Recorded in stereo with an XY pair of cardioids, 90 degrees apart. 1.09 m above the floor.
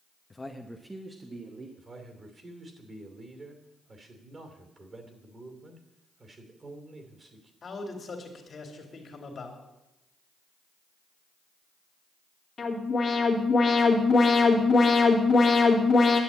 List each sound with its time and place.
0.3 s a man speaking: 25° left, 0.9 m; by 1.7 s 35° right, 2 m
1.8 s a man speaking: 35° right, 3 m
7.6 s a man speaking: 45° left, 3 m
12.6 s an alarm: 40° left, 2.5 m